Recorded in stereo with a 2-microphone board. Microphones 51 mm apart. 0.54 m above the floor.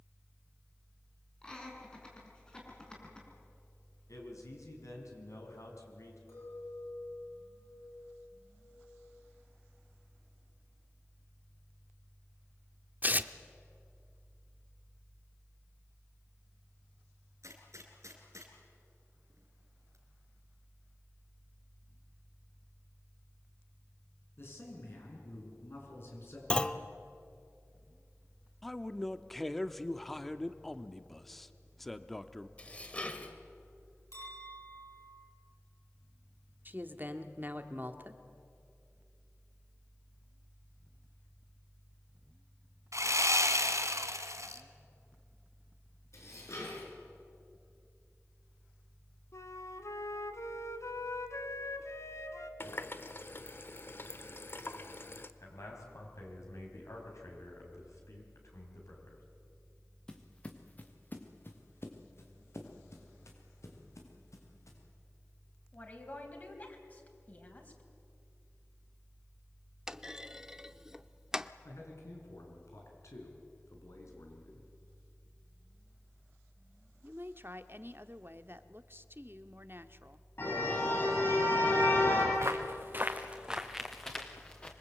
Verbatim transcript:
It was easy then to know how to read. The same man who muffles himself. I would not care if you hired an omnibus, said Doctor She is then now at Malta. What are you going to do next? He asked. I had a camphor in my pocket too, if a blaze were needed. You may try any other way that looks to you more natural.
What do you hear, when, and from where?
1.4 s laughter: 15° left (ahead or behind), 5.5 m
4.1 s a man speaking: 80° left, 4.5 m
6.3 s a clink: 60° left (ahead or behind), 7 m
13.0 s tearing paper: 35° right (ahead or behind), 0.8 m
17.4 s a gunshot: 75° right (ahead or behind), 3.5 m
24.4 s a man speaking: 50° left (ahead or behind), 7 m
26.5 s a clunk: 15° left (ahead or behind), 0.8 m
28.6 s a man speaking: centre (ahead or behind), 0.9 m
32.6 s dishes clattering: 25° left (ahead or behind), 1.8 m
34.1 s a clink: 80° left, 10 m
36.6 s a man speaking: 40° right (ahead or behind), 1.4 m
42.9 s sawing: 75° right (ahead or behind), 1.5 m
46.1 s dishes clattering: 60° left (ahead or behind), 6 m
49.3 s a flute: 75° left (ahead or behind), 1.5 m
52.6 s a running tap: 45° left (ahead or behind), 1.0 m
55.4 s a man speaking: 70° left (ahead or behind), 4.5 m
60.1 s footsteps: 15° left (ahead or behind), 2.5 m; by 64.8 s 70° left (ahead or behind), 6.5 m
65.7 s a woman speaking: 30° left (ahead or behind), 4 m
69.9 s a clunk: 10° right (ahead or behind), 0.6 m
71.7 s a man speaking: 65° left (ahead or behind), 5 m
77.0 s a woman speaking: 50° right (ahead or behind), 1.0 m
80.4 s a car horn: 45° left (ahead or behind), 8.5 m
82.3 s footsteps: 65° right (ahead or behind), 2 m; by 84.7 s 25° left (ahead or behind), 3 m